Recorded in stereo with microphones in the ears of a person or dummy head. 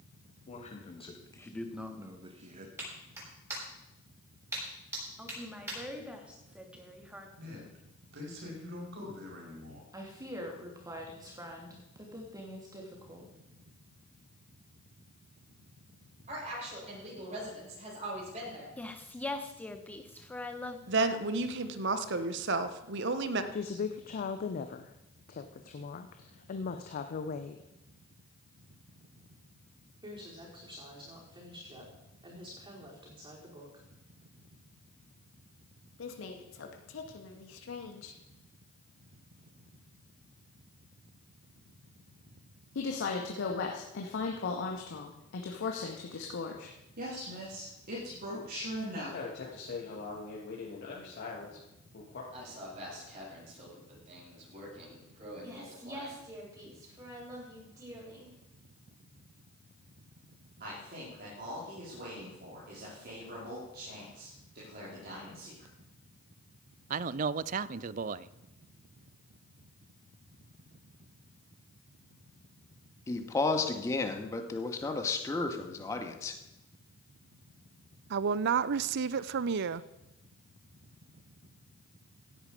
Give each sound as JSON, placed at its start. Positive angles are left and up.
{"t": 0.5, "sound": "a man speaking", "side_deg": 45, "distance_m": 3.0}
{"t": 2.8, "sound": "a clap", "side_deg": -15, "distance_m": 7.5}
{"t": 5.2, "sound": "a woman speaking", "side_deg": -5, "distance_m": 2.5}
{"t": 7.4, "sound": "a man speaking", "side_deg": -70, "distance_m": 5.5}
{"t": 9.9, "sound": "a woman speaking", "side_deg": -20, "distance_m": 3.0}
{"t": 16.3, "sound": "a woman speaking", "side_deg": -40, "distance_m": 9.0}
{"t": 18.8, "sound": "a woman speaking", "side_deg": 10, "distance_m": 1.4}
{"t": 20.9, "sound": "a woman speaking", "side_deg": -70, "distance_m": 1.5}
{"t": 23.5, "sound": "a woman speaking", "side_deg": 55, "distance_m": 0.9}
{"t": 30.0, "sound": "a woman speaking", "side_deg": -25, "distance_m": 4.5}
{"t": 36.0, "sound": "a woman speaking", "side_deg": 85, "distance_m": 2.5}
{"t": 42.8, "sound": "a woman speaking", "side_deg": 75, "distance_m": 1.8}
{"t": 47.0, "sound": "a woman speaking", "side_deg": -55, "distance_m": 3.5}
{"t": 49.0, "sound": "a man speaking", "side_deg": 65, "distance_m": 2.5}
{"t": 52.3, "sound": "a man speaking", "side_deg": -40, "distance_m": 9.0}
{"t": 55.4, "sound": "a woman speaking", "side_deg": -20, "distance_m": 8.0}
{"t": 60.6, "sound": "a man speaking", "side_deg": -55, "distance_m": 5.0}
{"t": 66.9, "sound": "a man speaking", "side_deg": -45, "distance_m": 0.5}
{"t": 73.1, "sound": "a man speaking", "side_deg": 20, "distance_m": 2.0}
{"t": 78.1, "sound": "a woman speaking", "side_deg": -65, "distance_m": 0.6}